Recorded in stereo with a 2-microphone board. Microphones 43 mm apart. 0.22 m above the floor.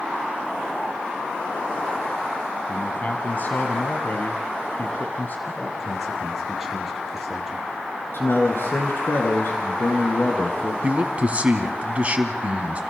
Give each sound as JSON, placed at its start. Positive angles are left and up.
{"t": 2.7, "sound": "a man speaking", "side_deg": 45, "distance_m": 1.4}
{"t": 5.5, "sound": "a man speaking", "side_deg": 0, "distance_m": 5.5}
{"t": 8.1, "sound": "a man speaking", "side_deg": 60, "distance_m": 3.5}
{"t": 10.8, "sound": "a man speaking", "side_deg": -30, "distance_m": 2.0}